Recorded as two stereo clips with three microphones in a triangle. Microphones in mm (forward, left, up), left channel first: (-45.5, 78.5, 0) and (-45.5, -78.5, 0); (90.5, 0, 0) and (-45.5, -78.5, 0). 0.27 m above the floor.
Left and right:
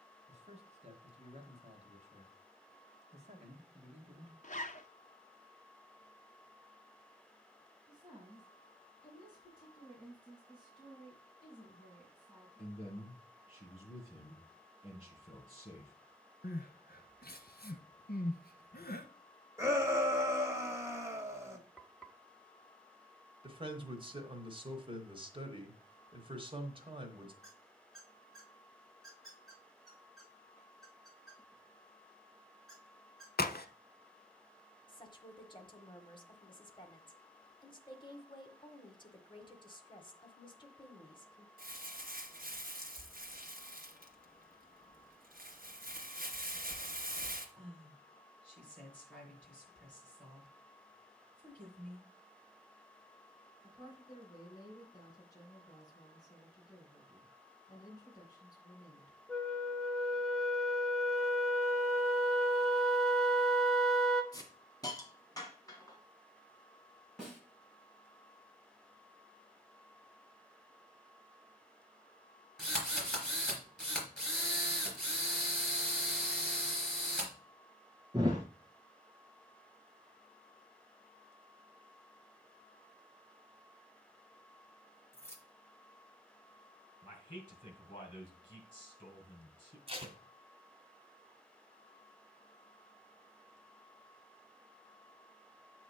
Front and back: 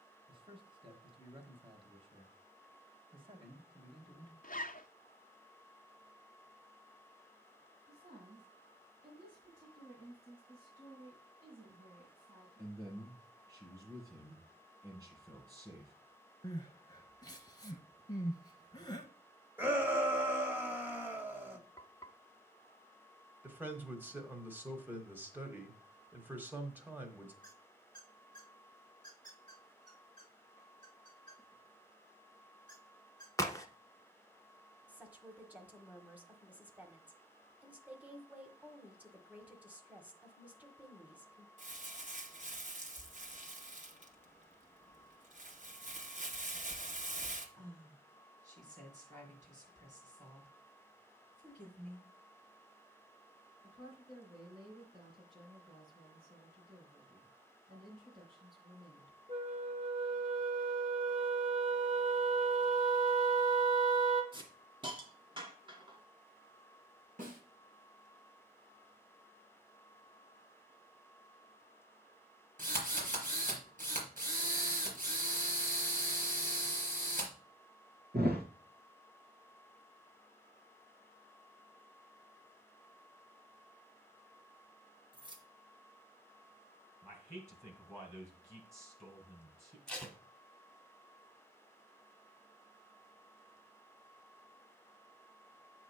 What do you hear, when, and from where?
0.3 s a man speaking: 110° right, 1.5 m
4.4 s a zipper: 55° left, 0.5 m
7.9 s a woman speaking: 175° left, 2.5 m
12.6 s a man speaking: 145° left, 5.5 m
16.4 s crying: 95° left, 0.9 m
19.6 s a shout: 100° right, 1.4 m
21.8 s frying: 10° left, 1.1 m
23.4 s a man speaking: 80° right, 1.3 m
27.4 s a squeak: straight behind, 2 m
33.4 s a crack: 100° left, 0.7 m
34.9 s a woman speaking: 135° left, 1.3 m
41.6 s crumpling: 110° right, 1.3 m
47.6 s a woman speaking: 175° left, 4.5 m
53.6 s a woman speaking: 155° left, 3.5 m
59.3 s a flute: straight behind, 1.0 m
64.3 s a hiss: 155° left, 1.7 m
67.2 s a snare drum: straight behind, 4 m
72.6 s a drill: straight behind, 4 m
78.1 s a thud: 155° right, 1.4 m
85.1 s keys jangling: 160° left, 1.5 m
87.0 s a man speaking: 140° left, 2.5 m
89.9 s tape being pulled: 55° right, 1.3 m